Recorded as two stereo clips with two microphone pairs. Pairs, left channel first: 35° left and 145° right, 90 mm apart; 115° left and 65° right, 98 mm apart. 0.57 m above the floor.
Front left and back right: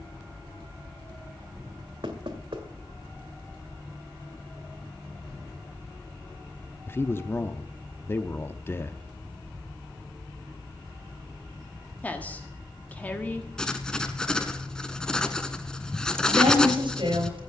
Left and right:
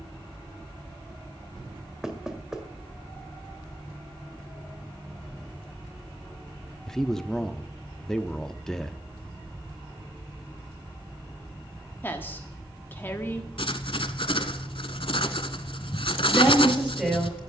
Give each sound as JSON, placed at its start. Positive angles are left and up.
{"t": 2.0, "sound": "knocking", "azimuth_deg": -150, "distance_m": 1.8}
{"t": 6.9, "sound": "a man speaking", "azimuth_deg": 35, "distance_m": 0.7}
{"t": 12.0, "sound": "a woman speaking", "azimuth_deg": 80, "distance_m": 1.3}
{"t": 13.6, "sound": "writing", "azimuth_deg": 120, "distance_m": 0.9}
{"t": 16.3, "sound": "a woman speaking", "azimuth_deg": -145, "distance_m": 3.5}